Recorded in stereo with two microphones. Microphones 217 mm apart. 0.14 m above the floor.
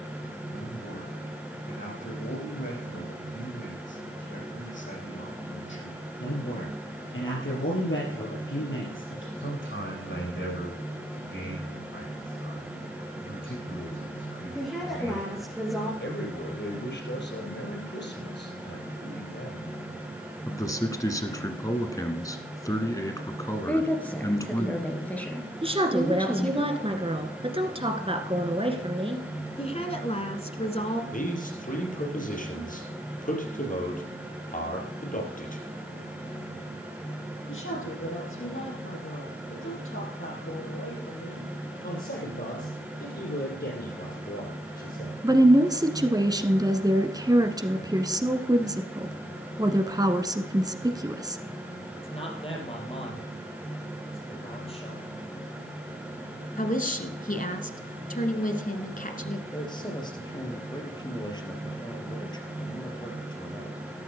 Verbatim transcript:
And after all the red for a few minutes, everyone said no more. Don't worry. And after holding red for a few minutes, sometimes I endeavor to gain my desire, particularly They had at last resolved. Everywhere they wished us a Merry Christmas and a Happy Family. Of the sixty-six Republicans, thirty-eight were colored. Very good, sir, and said the urban fisherman. You shall do what else you like, my girl, but don't talk about going away from me. He had at last resolved. These three propositions, put to vote, are adopted. You shall do what else you like, my girl, but don't talk about going away from me. On second thoughts, if you would get me a glass of water, she said. But in no situation does their character appear so whimsical, or their power so conspicuous. It's not them, Armand. It's the brown shawl. How is she? He asked, turning with him and catching it. They said us to form a great accumulation of the literature from one apartment to another.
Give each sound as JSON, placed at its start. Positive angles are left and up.
{"t": 0.5, "sound": "a man speaking", "side_deg": 60, "distance_m": 6.0}
{"t": 6.2, "sound": "a man speaking", "side_deg": 65, "distance_m": 4.0}
{"t": 9.4, "sound": "a man speaking", "side_deg": 60, "distance_m": 9.5}
{"t": 14.6, "sound": "a woman speaking", "side_deg": 0, "distance_m": 2.5}
{"t": 16.0, "sound": "a man speaking", "side_deg": 55, "distance_m": 3.5}
{"t": 20.4, "sound": "a man speaking", "side_deg": 15, "distance_m": 1.3}
{"t": 23.7, "sound": "a woman speaking", "side_deg": 5, "distance_m": 2.0}
{"t": 25.6, "sound": "a woman speaking", "side_deg": -25, "distance_m": 1.8}
{"t": 29.6, "sound": "a woman speaking", "side_deg": 30, "distance_m": 1.3}
{"t": 31.1, "sound": "a man speaking", "side_deg": 40, "distance_m": 4.0}
{"t": 37.5, "sound": "a woman speaking", "side_deg": 70, "distance_m": 5.5}
{"t": 41.8, "sound": "a man speaking", "side_deg": 55, "distance_m": 3.0}
{"t": 45.2, "sound": "a woman speaking", "side_deg": -20, "distance_m": 1.2}
{"t": 52.0, "sound": "a man speaking", "side_deg": 25, "distance_m": 5.0}
{"t": 56.6, "sound": "a woman speaking", "side_deg": 40, "distance_m": 1.5}
{"t": 59.5, "sound": "a man speaking", "side_deg": 20, "distance_m": 3.0}